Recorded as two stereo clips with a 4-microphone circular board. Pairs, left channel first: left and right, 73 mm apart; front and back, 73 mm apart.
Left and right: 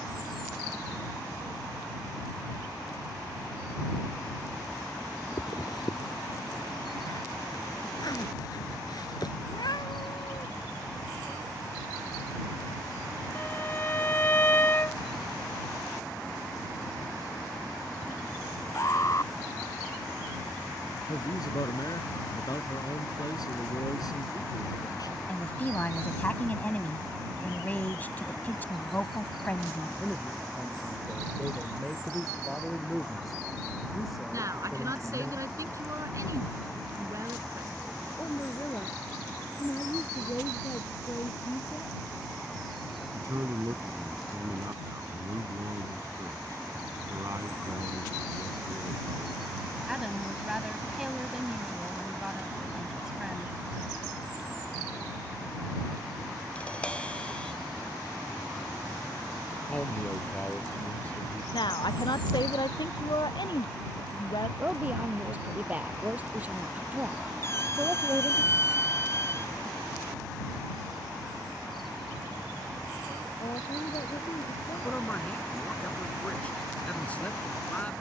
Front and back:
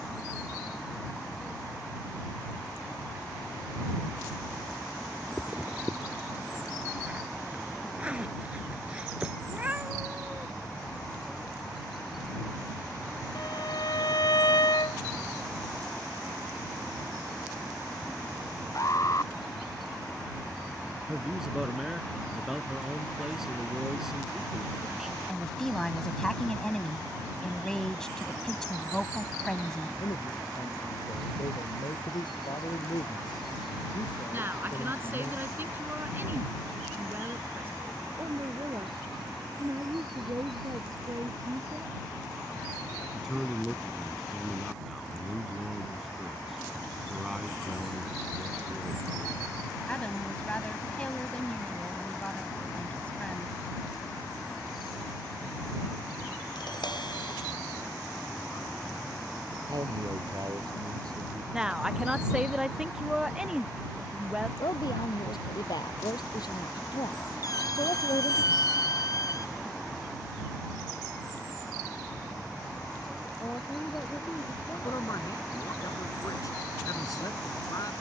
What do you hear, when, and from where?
5.4 s a zipper: 110° left
9.5 s a cat meowing: 115° left
13.3 s a violin: 30° left
18.8 s an alarm: 45° left
21.1 s a man speaking: 95° left
25.3 s a woman speaking: 70° left
30.0 s a man speaking: straight ahead
34.3 s a woman speaking: 125° right
38.2 s a woman speaking: 145° left
43.1 s a man speaking: 95° right
49.9 s a woman speaking: 20° right
56.5 s tapping: 15° left
59.7 s a man speaking: 160° left
61.5 s a woman speaking: 100° left
64.6 s a woman speaking: 20° right
67.4 s a squeak: 35° left
73.4 s a woman speaking: 70° left
74.7 s a man speaking: 20° left